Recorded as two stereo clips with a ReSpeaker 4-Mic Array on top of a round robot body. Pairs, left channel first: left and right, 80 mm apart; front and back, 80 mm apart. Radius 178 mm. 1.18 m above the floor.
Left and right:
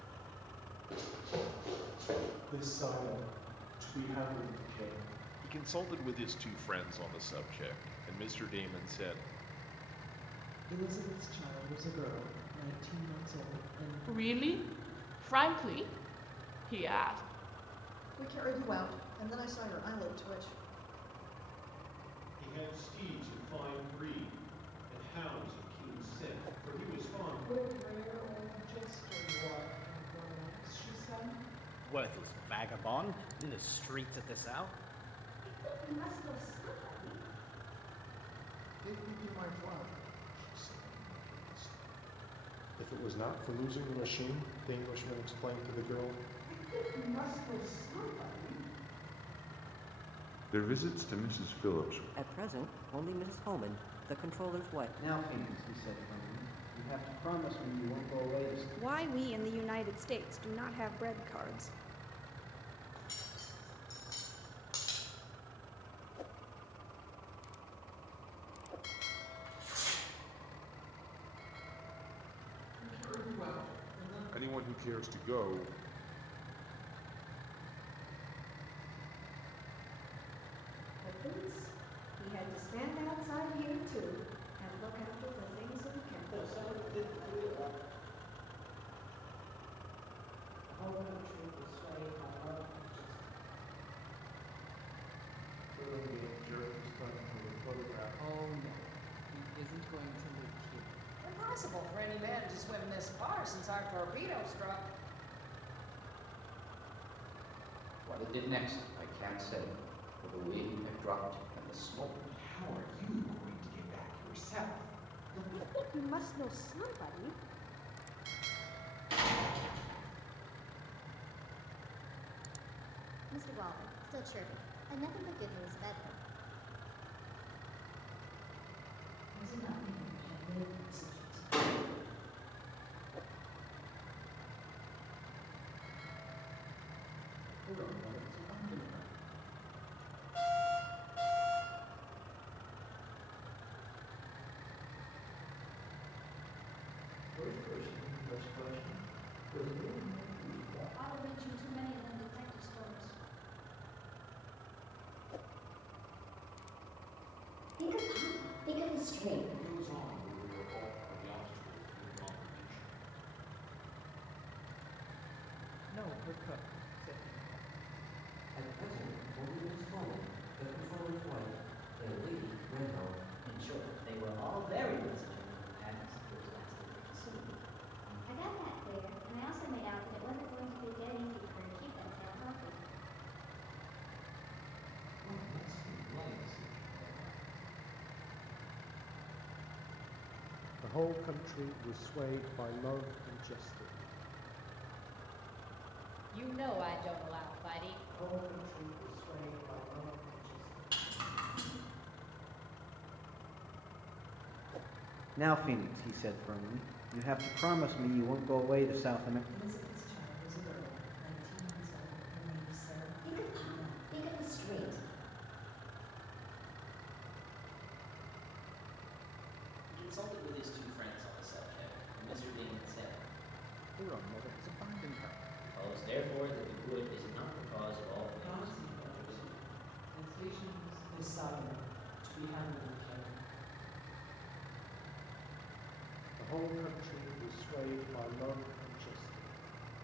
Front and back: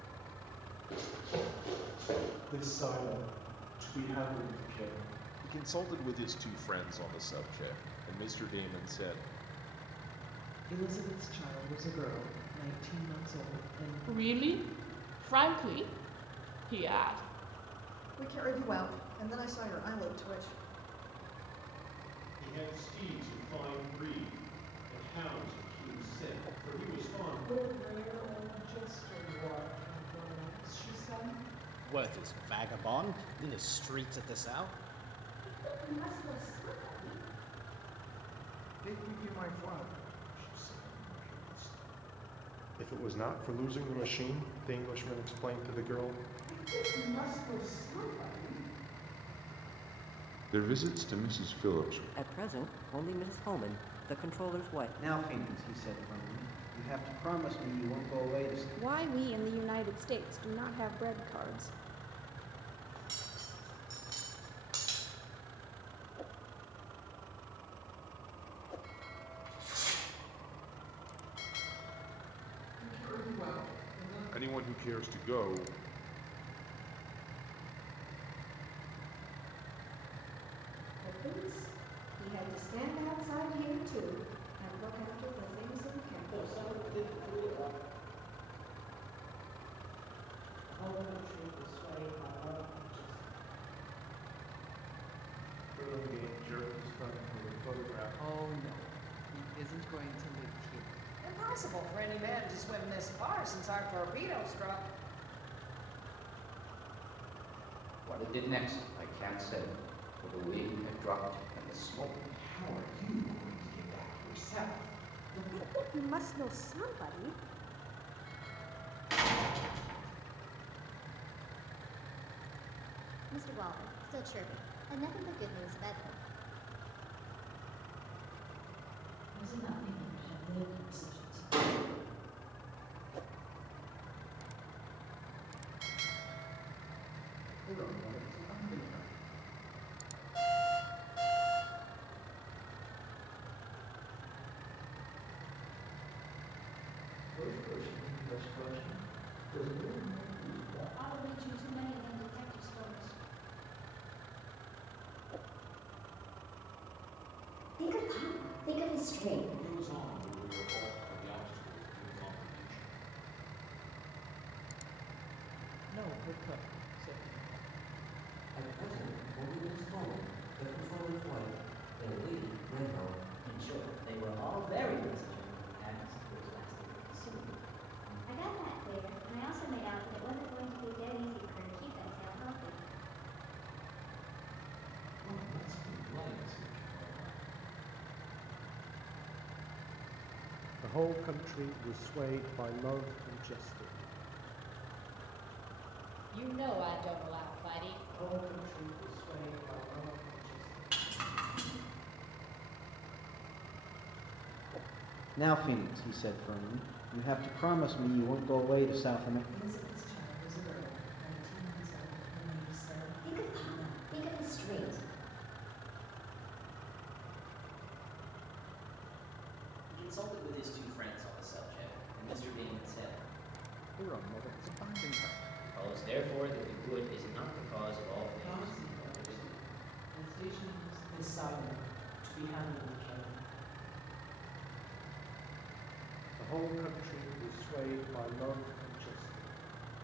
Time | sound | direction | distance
0.9 | running footsteps | 10° right | 3 m
2.5 | a woman speaking | 50° right | 3.5 m
5.4 | a man speaking | 15° left | 0.7 m
10.7 | a woman speaking | 75° right | 1.3 m
14.1 | a woman speaking | straight behind | 0.6 m
18.2 | a woman speaking | 50° left | 1.1 m
22.4 | a man speaking | 10° left | 5.5 m
27.4 | a woman speaking | 50° left | 2.5 m
31.9 | a man speaking | 160° left | 0.5 m
35.4 | a woman speaking | 10° left | 3 m
38.8 | a man speaking | 65° right | 1.4 m
42.8 | a man speaking | 75° left | 0.7 m
46.5 | a woman speaking | 15° right | 5.5 m
50.5 | a man speaking | 155° left | 0.6 m
52.2 | a man speaking | 45° right | 0.6 m
55.0 | a man speaking | 90° left | 1.6 m
58.8 | a woman speaking | 175° right | 0.5 m
63.0 | cutlery clinking | 140° left | 0.5 m
69.5 | tearing paper | 140° right | 2.5 m
72.8 | a woman speaking | straight ahead | 5 m
74.3 | a man speaking | 55° right | 0.7 m
81.0 | a woman speaking | 160° left | 2.0 m
86.3 | a microwave | 10° left | 1.8 m
90.7 | a man speaking | straight ahead | 5 m
95.8 | a man speaking | 105° right | 1.7 m
98.2 | a woman speaking | 85° right | 0.6 m
101.2 | a woman speaking | 130° right | 1.4 m
108.1 | a man speaking | 50° right | 2 m
112.3 | a woman speaking | 10° left | 3 m
115.5 | a woman speaking | 125° left | 0.6 m
119.1 | a door slam | 95° right | 1.6 m
123.3 | a woman speaking | 135° right | 0.8 m
129.3 | a woman speaking | 35° left | 5 m
131.5 | a door slam | 160° left | 2.5 m
137.7 | a man speaking | 45° right | 3 m
140.3 | an alarm | 25° left | 3.5 m
147.2 | a man speaking | 35° left | 4 m
151.0 | a woman speaking | 10° left | 4 m
157.8 | a woman speaking | 55° right | 2.5 m
159.5 | a man speaking | 20° left | 4 m
165.9 | a woman speaking | 160° left | 0.8 m
168.5 | a man speaking | 25° right | 5 m
173.4 | a man speaking | 15° right | 5 m
178.3 | a woman speaking | 50° left | 2.5 m
185.2 | a man speaking | 115° right | 2.5 m
190.8 | a man speaking | 130° left | 0.6 m
196.3 | a woman speaking | 170° right | 1.1 m
198.1 | a man speaking | 50° left | 4.5 m
200.9 | a rattle | 105° right | 2 m
205.4 | a man speaking | 25° right | 0.7 m
209.5 | a woman speaking | 35° left | 5 m
213.2 | a woman speaking | 60° left | 3.5 m
219.9 | a man speaking | 55° right | 2.5 m
224.0 | a man speaking | 45° right | 0.8 m
225.6 | a man speaking | 85° left | 2.5 m
228.4 | a woman speaking | 55° left | 5 m
231.1 | a woman speaking | 65° right | 4.5 m
236.4 | a man speaking | 65° left | 1.1 m